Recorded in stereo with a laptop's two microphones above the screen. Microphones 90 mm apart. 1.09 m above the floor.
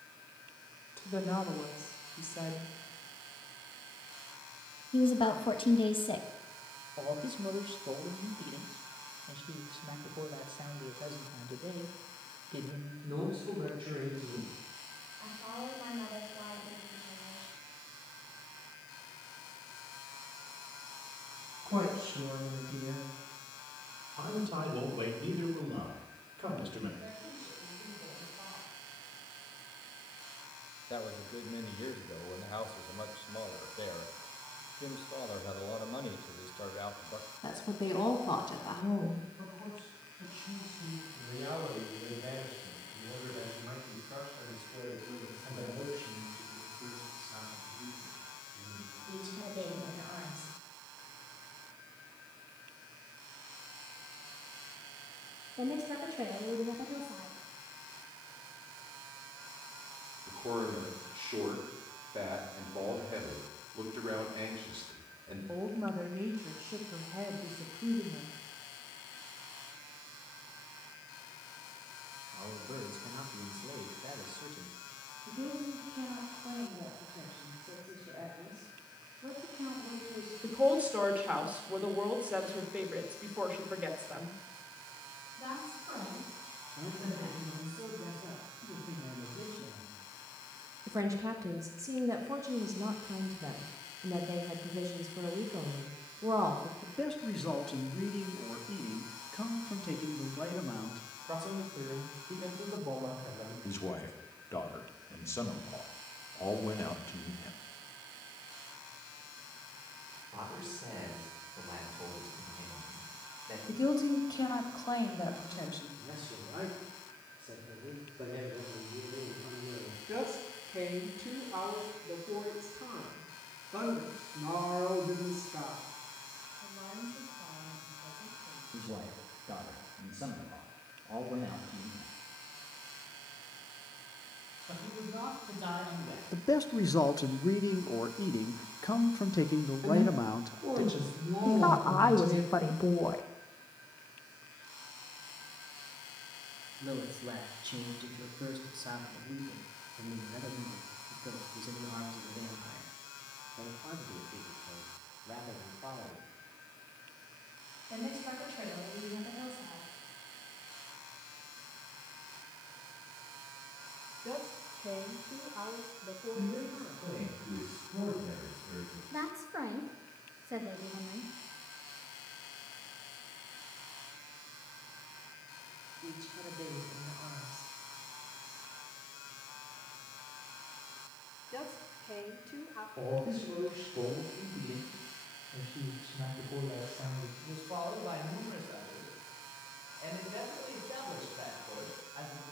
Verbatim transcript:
To the Nautilus, he said. He was about fourteen days sick. All his mother's scoldings and beatings, as she smacked the boy that soundly a dozen times a day, did him no noticeable injury to him. I followed my mother flight into the village. Quite sure, my dear. I'm time won't wait, neither will I. Come, Mister Mayor. That was a good many years ago when the house was a much smaller affair. Jim's father had a lot of money, so they started out to buck. That's what they all thought at the home. Of course, but she sees the reality they vanished him. He wondered that he might be crushed on his way through the kind of emotion to the first sound of the each had a baby in their arms. Then they struck a trail leading up a hillside. The coroner, short, fat, and bald-headed, looked around anxiously, and Old Mother Nature shook her head disapprovingly. Our birds cannot be enslaved, that is certain. The birds cannot claim that protection, said Sister Agnes. Let's account what it is. The cold storage house where the world sends her favorites before she forgets them. That's right. The French captives, seeing that fortune was not kind to them, and that they had provisions for a week only, were all. The best results in reading or eating come from taking the right amount. Crossing the clearing, he entered the bowl of heaven. His wife, daughter, and son-in-law all went out to meet him. Father says, the lad told his companion, that the guilty cannot claim that protection. Yes, you're right, said Henry, but evidently you really unknown. Just came two hours before its time. Thunder snarled in the sky. The lines were falling in pleasant places. His wife, daughter, and son-in-law all went out to meet him. But he was not to die unwed. The best results in reading or eating come from taking the right amount. He thought I was a funny boy. Lilith's laugh changed into a burst of sound of weeping, and in another minute, the ghost was in the arms of the vampire. They were hardly a big place, rather than follow. Then they struck a trail leading up a hillside. Just came two hours before the time. That's Frank, said Lady Henry. Each had a baby in their arms. Just came two hours. All his words spoke in being, and she smacked the boy last time. It was followed by numerous others, and it definitely established that boy as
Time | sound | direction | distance
1.0 | a woman speaking | 25° left (ahead or behind) | 2 m
4.9 | a woman speaking | 75° left (ahead or behind) | 1.1 m
7.0 | a man speaking | 65° right (ahead or behind) | 1.2 m
13.0 | a man speaking | 85° right | 4 m
15.2 | a woman speaking | 55° right (ahead or behind) | 4.5 m
21.6 | a woman speaking | 75° right (ahead or behind) | 6 m
24.2 | a man speaking | 80° right | 3.5 m
27.0 | a woman speaking | 55° right (ahead or behind) | 5 m
30.9 | a man speaking | 65° left (ahead or behind) | 1.2 m
37.4 | a woman speaking | 50° left (ahead or behind) | 2 m
39.4 | a man speaking | 55° right (ahead or behind) | 6 m
41.1 | a man speaking | 55° right (ahead or behind) | 6 m
45.0 | a man speaking | 45° right (ahead or behind) | 7.5 m
49.1 | a woman speaking | 65° right (ahead or behind) | 5 m
55.6 | a woman speaking | 55° right (ahead or behind) | 1.2 m
60.3 | a man speaking | 75° right (ahead or behind) | 2.5 m
65.5 | a woman speaking | 25° right (ahead or behind) | 0.9 m
72.3 | a man speaking | 65° right (ahead or behind) | 1.8 m
75.3 | a woman speaking | 55° right (ahead or behind) | 2.5 m
80.4 | a woman speaking | 15° right (ahead or behind) | 1.3 m
85.4 | a woman speaking | 75° right (ahead or behind) | 6.5 m
86.8 | a man speaking | 60° right (ahead or behind) | 3 m
90.9 | a woman speaking | 35° right (ahead or behind) | 1.4 m
96.8 | a man speaking | 5° left (ahead or behind) | 2.5 m
101.2 | a man speaking | 55° right (ahead or behind) | 3.5 m
103.6 | a man speaking | 30° left (ahead or behind) | 1.7 m
110.3 | a man speaking | 45° right (ahead or behind) | 5.5 m
113.7 | a woman speaking | 45° left (ahead or behind) | 2 m
116.0 | a man speaking | 75° right (ahead or behind) | 3 m
120.1 | a woman speaking | 45° right (ahead or behind) | 1.9 m
126.6 | a woman speaking | 75° right (ahead or behind) | 4.5 m
128.7 | a man speaking | 40° right (ahead or behind) | 1.8 m
134.7 | a man speaking | 75° right (ahead or behind) | 3 m
136.3 | a man speaking | 45° left (ahead or behind) | 0.5 m
139.8 | a woman speaking | 55° right (ahead or behind) | 3 m
141.4 | a woman speaking | 30° left (ahead or behind) | 0.6 m
146.8 | a man speaking | 55° right (ahead or behind) | 1.5 m
153.6 | a man speaking | 20° right (ahead or behind) | 1.8 m
157.9 | a woman speaking | 60° right (ahead or behind) | 6 m
164.2 | a woman speaking | 20° right (ahead or behind) | 1.3 m
166.3 | a man speaking | 75° right (ahead or behind) | 4.5 m
169.1 | a woman speaking | 35° right (ahead or behind) | 1.1 m
176.0 | a woman speaking | 45° right (ahead or behind) | 3 m
181.5 | a woman speaking | 15° left (ahead or behind) | 0.7 m
183.0 | a man speaking | 45° right (ahead or behind) | 3 m
187.4 | a man speaking | 85° right | 4 m